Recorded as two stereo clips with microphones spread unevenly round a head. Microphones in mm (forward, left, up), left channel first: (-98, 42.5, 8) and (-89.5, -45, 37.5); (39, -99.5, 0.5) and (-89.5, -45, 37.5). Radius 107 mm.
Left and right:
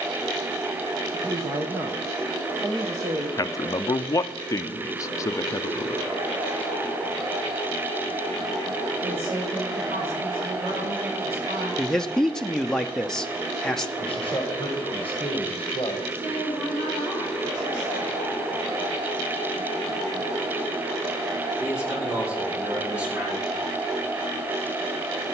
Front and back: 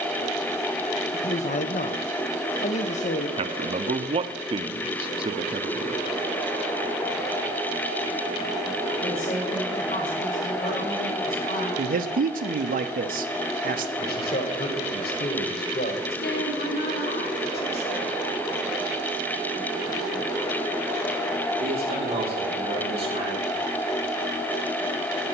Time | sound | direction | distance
1.1 | a man speaking | 60° right | 0.9 m
3.4 | a man speaking | 160° left | 0.6 m
9.0 | a woman speaking | 30° right | 7.5 m
11.8 | a man speaking | straight behind | 0.7 m
14.0 | a man speaking | 15° left | 1.9 m
16.1 | a woman speaking | 15° right | 4 m
21.6 | a man speaking | 155° right | 5.5 m